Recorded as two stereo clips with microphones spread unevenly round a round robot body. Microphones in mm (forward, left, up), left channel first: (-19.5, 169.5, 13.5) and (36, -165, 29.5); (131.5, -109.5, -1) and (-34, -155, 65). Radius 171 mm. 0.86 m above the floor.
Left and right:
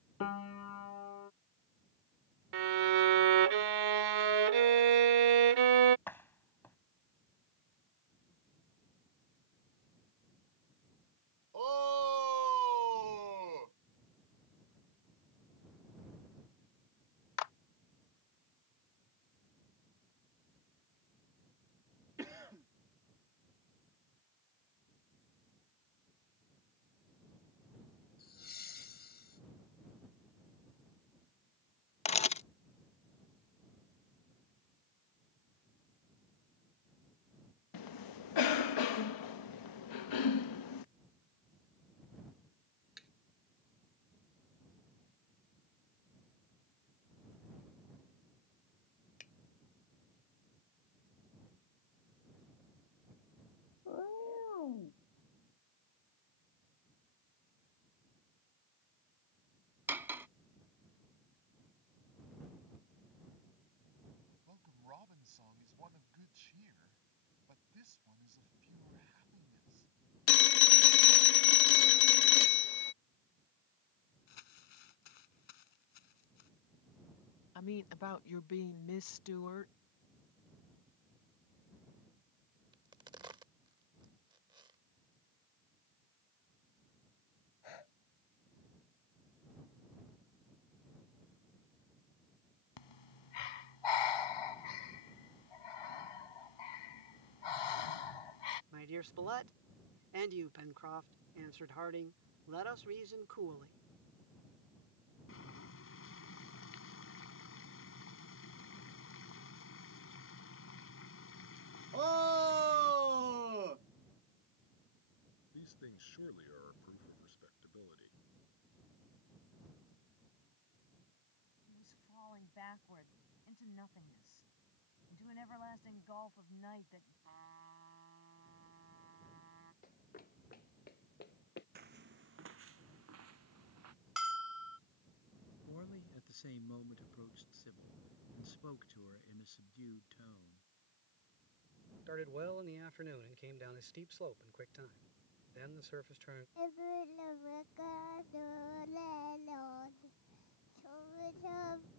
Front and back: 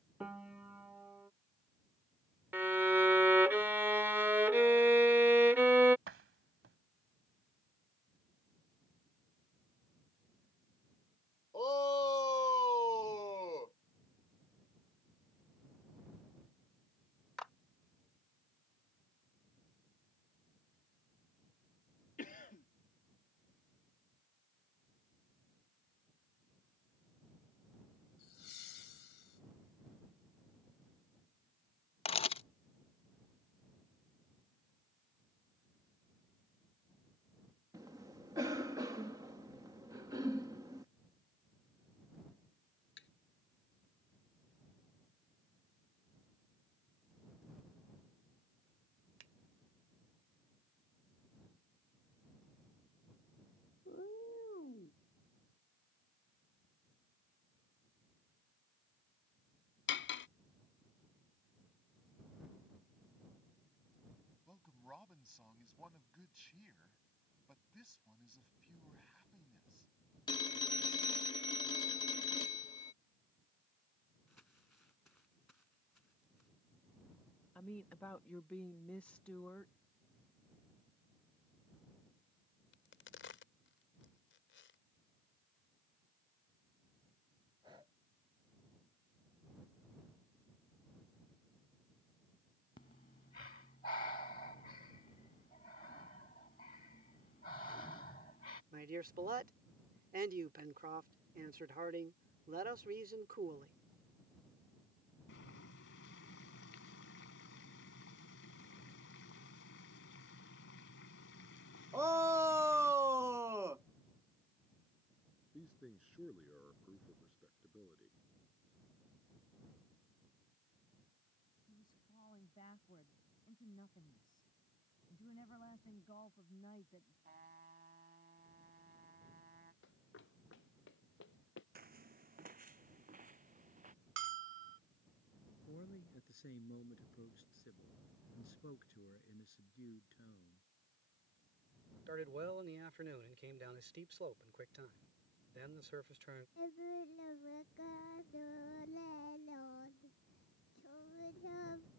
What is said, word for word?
Oh! Welcome Robin's song is one of good cheer, but this one is of pure happiness. I mean, about your being Miss Stewart. My dear Spilett, and you, Pencroft, answered Harding, let us reason coolly. Oh! These things surely are a proof of respectability. He was falling backward into nothingness, into an everlasting gulf of night that... Worley at the same moment approached Sybil and spoke to her in a subdued tone. Started well in the afternoon and came down a steep slope in quick time. Then the surface turned...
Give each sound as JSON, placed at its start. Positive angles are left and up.
{"t": 0.2, "sound": "a piano", "azimuth_deg": 85}
{"t": 2.5, "sound": "a violin", "azimuth_deg": -95}
{"t": 6.1, "sound": "a door slam", "azimuth_deg": -175}
{"t": 11.5, "sound": "a shout", "azimuth_deg": -50}
{"t": 17.4, "sound": "a clap", "azimuth_deg": 90}
{"t": 22.2, "sound": "a cough", "azimuth_deg": 0}
{"t": 28.2, "sound": "laughter", "azimuth_deg": 35}
{"t": 32.0, "sound": "a camera shutter", "azimuth_deg": 35}
{"t": 37.7, "sound": "a cough", "azimuth_deg": 110}
{"t": 43.0, "sound": "a thud", "azimuth_deg": 10}
{"t": 49.2, "sound": "a finger snap", "azimuth_deg": 170}
{"t": 53.9, "sound": "a cat meowing", "azimuth_deg": 80}
{"t": 59.9, "sound": "cutlery clinking", "azimuth_deg": 5}
{"t": 64.5, "sound": "a man speaking", "azimuth_deg": -75}
{"t": 70.3, "sound": "a phone ringing", "azimuth_deg": 80}
{"t": 74.3, "sound": "crumpling", "azimuth_deg": 105}
{"t": 77.5, "sound": "a woman speaking", "azimuth_deg": 85}
{"t": 82.7, "sound": "a crack", "azimuth_deg": -5}
{"t": 87.6, "sound": "breathing", "azimuth_deg": 120}
{"t": 92.8, "sound": "breathing", "azimuth_deg": 90}
{"t": 98.7, "sound": "a man speaking", "azimuth_deg": -125}
{"t": 105.3, "sound": "boiling", "azimuth_deg": 45}
{"t": 111.9, "sound": "a shout", "azimuth_deg": -60}
{"t": 115.5, "sound": "a man speaking", "azimuth_deg": 110}
{"t": 121.7, "sound": "a woman speaking", "azimuth_deg": 90}
{"t": 127.2, "sound": "a trumpet", "azimuth_deg": -135}
{"t": 129.8, "sound": "running footsteps", "azimuth_deg": 30}
{"t": 131.8, "sound": "footsteps", "azimuth_deg": -145}
{"t": 134.2, "sound": "a bell", "azimuth_deg": -170}
{"t": 135.7, "sound": "a man speaking", "azimuth_deg": 60}
{"t": 142.1, "sound": "a man speaking", "azimuth_deg": -140}
{"t": 146.6, "sound": "singing", "azimuth_deg": 55}